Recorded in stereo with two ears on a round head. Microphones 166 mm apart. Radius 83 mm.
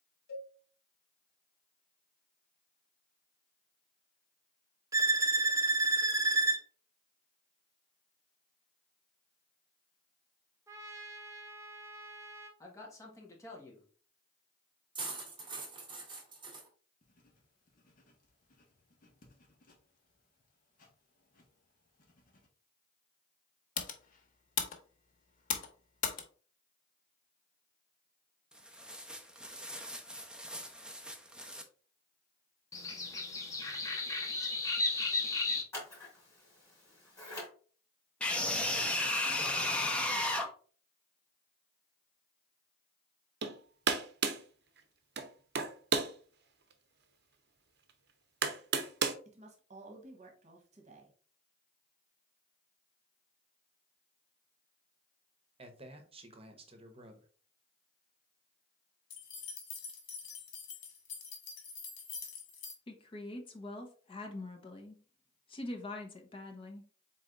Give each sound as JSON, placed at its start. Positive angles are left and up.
{"t": 0.3, "sound": "a cowbell", "side_deg": 80, "distance_m": 2.5}
{"t": 4.9, "sound": "a violin", "side_deg": -20, "distance_m": 0.6}
{"t": 10.7, "sound": "a trumpet", "side_deg": -15, "distance_m": 0.8}
{"t": 12.6, "sound": "a man speaking", "side_deg": 15, "distance_m": 1.5}
{"t": 14.9, "sound": "cutlery clinking", "side_deg": -25, "distance_m": 1.4}
{"t": 17.0, "sound": "writing", "side_deg": 45, "distance_m": 1.4}
{"t": 23.8, "sound": "typing on a keyboard", "side_deg": 45, "distance_m": 0.8}
{"t": 28.5, "sound": "tearing paper", "side_deg": -5, "distance_m": 0.7}
{"t": 32.7, "sound": "a bird", "side_deg": 20, "distance_m": 1.0}
{"t": 35.7, "sound": "scissors", "side_deg": 15, "distance_m": 3.0}
{"t": 38.2, "sound": "a scream", "side_deg": 5, "distance_m": 1.1}
{"t": 43.4, "sound": "hammering", "side_deg": -60, "distance_m": 0.6}
{"t": 49.2, "sound": "a woman speaking", "side_deg": -35, "distance_m": 1.0}
{"t": 55.6, "sound": "a man speaking", "side_deg": -30, "distance_m": 0.9}
{"t": 59.1, "sound": "keys jangling", "side_deg": 75, "distance_m": 1.5}
{"t": 62.9, "sound": "a woman speaking", "side_deg": 30, "distance_m": 0.9}